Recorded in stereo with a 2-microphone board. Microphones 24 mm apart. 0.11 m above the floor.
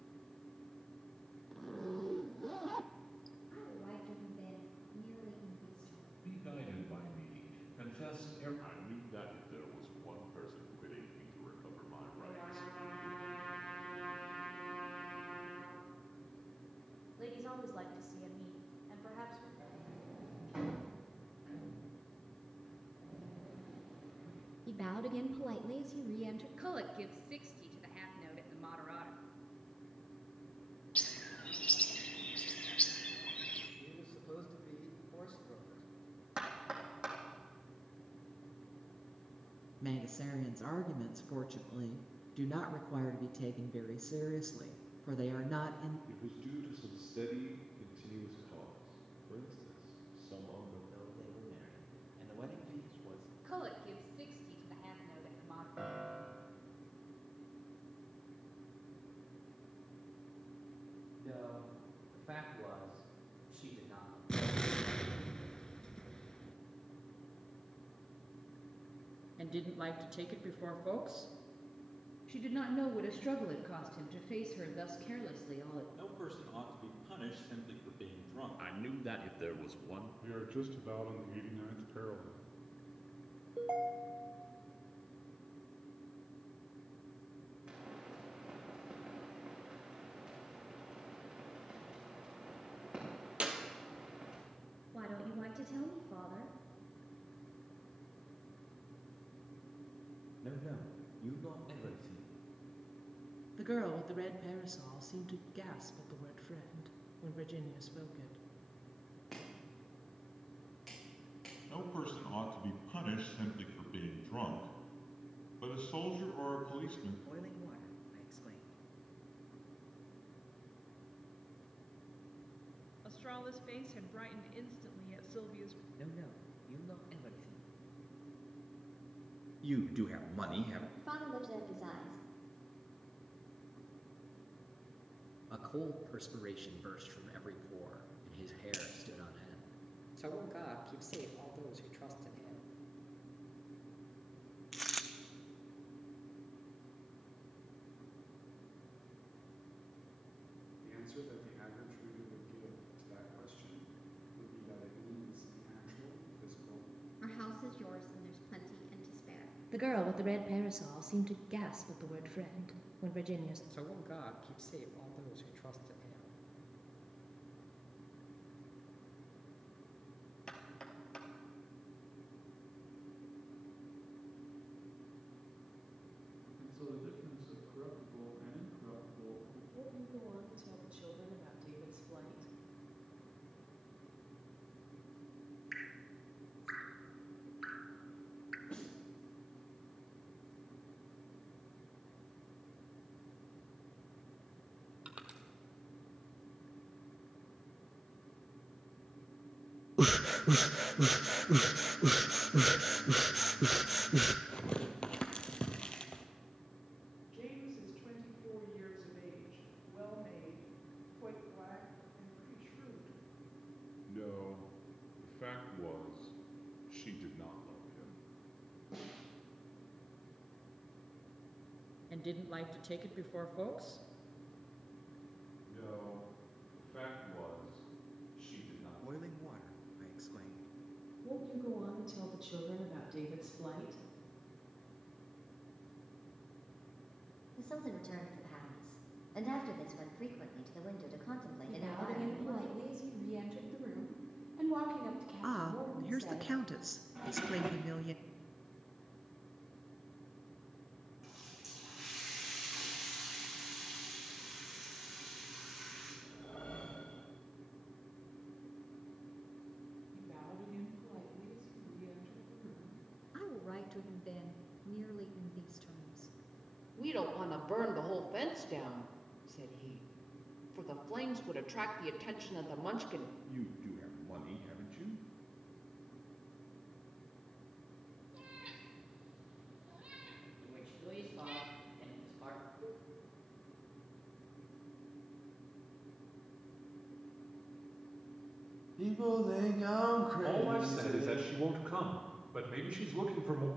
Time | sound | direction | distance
1.5 | a zipper | 10° left (ahead or behind) | 0.8 m
3.5 | a woman speaking | 35° left (ahead or behind) | 8.5 m
6.2 | a man speaking | 50° left (ahead or behind) | 8.5 m
8.6 | a man speaking | 5° left (ahead or behind) | 4 m
12.1 | a trumpet | 25° left (ahead or behind) | 8.5 m
17.2 | a woman speaking | 25° right (ahead or behind) | 5 m
19.6 | a sliding door | 40° right (ahead or behind) | 8.5 m
24.7 | a woman speaking | centre (ahead or behind) | 1.4 m
26.6 | a woman speaking | 40° right (ahead or behind) | 1.7 m
30.9 | a bird | 75° left (ahead or behind) | 1.0 m
33.8 | a man speaking | 45° left (ahead or behind) | 4.5 m
36.4 | knocking | 40° right (ahead or behind) | 4 m
39.8 | a woman speaking | 15° left (ahead or behind) | 1.2 m
46.1 | a man speaking | 55° right (ahead or behind) | 2.5 m
50.9 | a man speaking | 60° right (ahead or behind) | 3.5 m
53.4 | a woman speaking | 55° right (ahead or behind) | 4 m
55.8 | a piano | 40° right (ahead or behind) | 2 m
61.2 | a man speaking | 65° right (ahead or behind) | 6.5 m
64.3 | an explosion | 35° left (ahead or behind) | 0.7 m
69.4 | a woman speaking | 30° right (ahead or behind) | 1.8 m
72.3 | a woman speaking | 30° left (ahead or behind) | 1.6 m
76.0 | a man speaking | 15° right (ahead or behind) | 2.5 m
78.6 | a man speaking | 5° right (ahead or behind) | 1.6 m
80.2 | a man speaking | 55° right (ahead or behind) | 3 m
83.6 | a ringtone | 60° right (ahead or behind) | 1.6 m
87.7 | a pop | 55° right (ahead or behind) | 8.5 m
93.4 | a clap | 55° right (ahead or behind) | 2 m
94.9 | a woman speaking | 20° right (ahead or behind) | 1.8 m
100.4 | a man speaking | 15° left (ahead or behind) | 3 m
103.6 | a woman speaking | 5° left (ahead or behind) | 1.5 m
109.3 | chopping | 5° left (ahead or behind) | 8 m
111.7 | a man speaking | 60° left (ahead or behind) | 3 m
117.2 | a man speaking | 20° left (ahead or behind) | 2.0 m
123.0 | a woman speaking | 35° left (ahead or behind) | 1.4 m
126.0 | a man speaking | 45° left (ahead or behind) | 2 m
129.6 | a man speaking | 20° right (ahead or behind) | 1.5 m
130.9 | a woman speaking | 30° right (ahead or behind) | 3.5 m
135.5 | a man speaking | 10° right (ahead or behind) | 1.5 m
138.7 | a finger snap | 45° right (ahead or behind) | 2.5 m
140.2 | a man speaking | centre (ahead or behind) | 2.5 m
144.7 | a dropped coin | centre (ahead or behind) | 1.1 m
150.8 | a man speaking | 75° right (ahead or behind) | 6 m
157.2 | a woman speaking | 35° left (ahead or behind) | 1.9 m
159.7 | a woman speaking | 35° right (ahead or behind) | 1.5 m
163.7 | a man speaking | 35° left (ahead or behind) | 1.8 m
170.5 | knocking | 30° left (ahead or behind) | 2 m
176.6 | a man speaking | 35° right (ahead or behind) | 8.5 m
179.7 | a woman speaking | 70° right (ahead or behind) | 4.5 m
185.7 | dripping | 5° right (ahead or behind) | 1.0 m
188.7 | a snare drum | 45° left (ahead or behind) | 5 m
195.1 | crushing | 60° right (ahead or behind) | 1.4 m
200.0 | breathing | 5° right (ahead or behind) | 0.7 m
204.5 | tearing paper | 40° left (ahead or behind) | 1.5 m
207.3 | a woman speaking | 35° right (ahead or behind) | 7.5 m
214.1 | a man speaking | 35° left (ahead or behind) | 2 m
218.9 | a snare drum | 15° right (ahead or behind) | 5.5 m
222.1 | a woman speaking | 5° left (ahead or behind) | 1.6 m
225.7 | a man speaking | 15° left (ahead or behind) | 10 m
229.0 | a man speaking | 15° right (ahead or behind) | 1.6 m
231.2 | a woman speaking | 25° right (ahead or behind) | 4 m
237.6 | a woman speaking | 40° left (ahead or behind) | 5 m
241.7 | a woman speaking | 60° right (ahead or behind) | 4.5 m
245.4 | a woman speaking | centre (ahead or behind) | 1.1 m
247.2 | a drawer | 30° right (ahead or behind) | 2 m
251.2 | a running tap | 15° right (ahead or behind) | 6 m
256.2 | a whoosh | 65° left (ahead or behind) | 1.8 m
260.1 | a woman speaking | 55° right (ahead or behind) | 7.5 m
263.3 | a woman speaking | 20° left (ahead or behind) | 1.2 m
267.0 | a woman speaking | centre (ahead or behind) | 2.5 m
273.5 | a man speaking | 40° right (ahead or behind) | 1.7 m
278.3 | a cat meowing | 65° right (ahead or behind) | 2 m
280.6 | a man speaking | 60° right (ahead or behind) | 9 m
282.8 | a cowbell | 75° right (ahead or behind) | 4.5 m
289.0 | singing | 15° right (ahead or behind) | 2.5 m
290.4 | a man speaking | 60° right (ahead or behind) | 5 m